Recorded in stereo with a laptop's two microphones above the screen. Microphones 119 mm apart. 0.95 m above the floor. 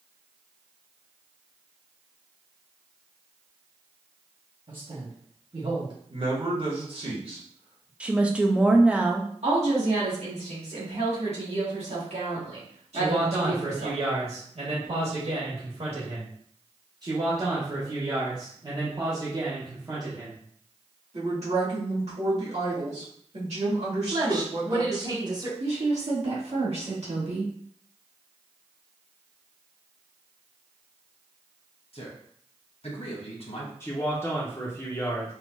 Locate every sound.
4.7 s a man speaking: 45° right (ahead or behind), 1.4 m
6.1 s a man speaking: 50° right (ahead or behind), 1.2 m
8.0 s a woman speaking: 10° right (ahead or behind), 0.7 m
9.4 s a woman speaking: 65° right (ahead or behind), 1.9 m
12.9 s a man speaking: 65° right (ahead or behind), 1.6 m
17.0 s a man speaking: 35° right (ahead or behind), 0.8 m
21.1 s a woman speaking: 70° right (ahead or behind), 2 m
24.1 s a woman speaking: 35° right (ahead or behind), 1.0 m
25.6 s a woman speaking: 65° right (ahead or behind), 1.4 m
31.9 s a man speaking: 55° left (ahead or behind), 0.9 m
33.8 s a man speaking: 20° left (ahead or behind), 0.7 m